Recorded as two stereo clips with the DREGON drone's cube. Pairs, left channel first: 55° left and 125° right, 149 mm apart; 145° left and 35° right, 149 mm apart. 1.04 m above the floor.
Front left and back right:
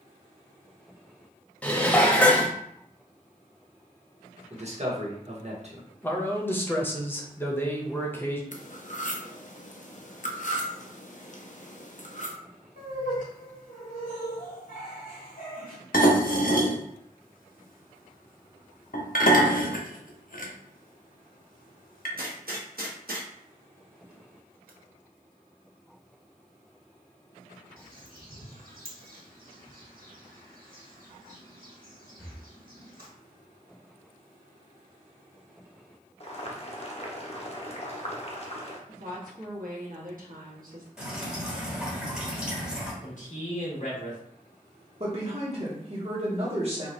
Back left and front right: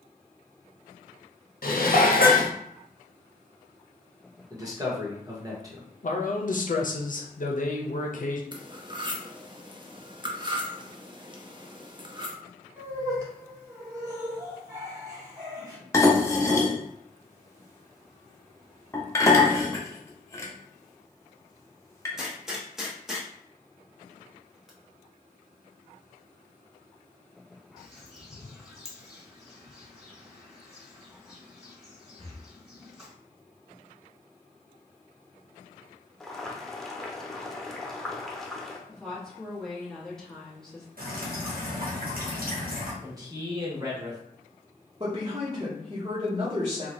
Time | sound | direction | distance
1.6 | dishes clattering | 135° left | 0.7 m
4.5 | a man speaking | 95° right | 1.2 m
6.0 | a man speaking | 130° left | 0.6 m
8.5 | cutlery clinking | 25° left | 0.6 m
12.8 | laughter | 30° left | 1.9 m
15.9 | dishes clattering | 75° left | 0.7 m
22.2 | a gunshot | 120° right | 1.0 m
27.8 | a bird | 120° right | 1.8 m
32.2 | breathing | 10° left | 2 m
36.2 | boiling | 60° left | 0.8 m
38.9 | a woman speaking | 130° right | 1.3 m
41.0 | dripping | 40° right | 1.1 m
43.0 | a man speaking | 30° left | 1.5 m
45.0 | a woman speaking | 90° right | 1.0 m